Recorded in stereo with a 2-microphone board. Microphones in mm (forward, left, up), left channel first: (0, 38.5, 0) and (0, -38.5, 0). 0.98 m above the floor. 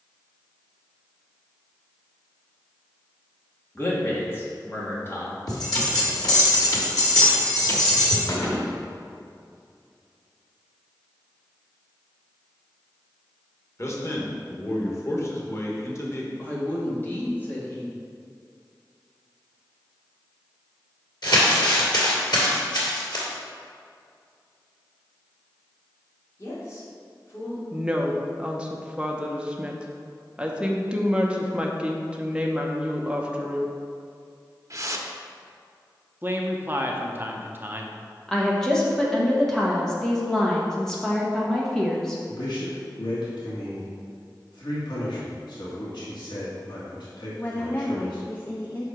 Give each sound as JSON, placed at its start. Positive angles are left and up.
{"t": 3.8, "sound": "a man speaking", "side_deg": 35, "distance_m": 1.6}
{"t": 5.5, "sound": "a bell", "side_deg": 50, "distance_m": 1.3}
{"t": 8.3, "sound": "a thud", "side_deg": 55, "distance_m": 1.7}
{"t": 13.8, "sound": "a man speaking", "side_deg": 40, "distance_m": 1.2}
{"t": 16.4, "sound": "a woman speaking", "side_deg": 25, "distance_m": 1.9}
{"t": 21.2, "sound": "crumpling", "side_deg": 65, "distance_m": 2.5}
{"t": 26.4, "sound": "a woman speaking", "side_deg": 45, "distance_m": 2.0}
{"t": 27.7, "sound": "a woman speaking", "side_deg": -15, "distance_m": 0.7}
{"t": 34.7, "sound": "a whoosh", "side_deg": -45, "distance_m": 0.6}
{"t": 36.2, "sound": "a man speaking", "side_deg": -30, "distance_m": 0.7}
{"t": 38.3, "sound": "a woman speaking", "side_deg": 10, "distance_m": 1.0}
{"t": 42.3, "sound": "a man speaking", "side_deg": 80, "distance_m": 1.4}
{"t": 47.4, "sound": "a woman speaking", "side_deg": 25, "distance_m": 0.5}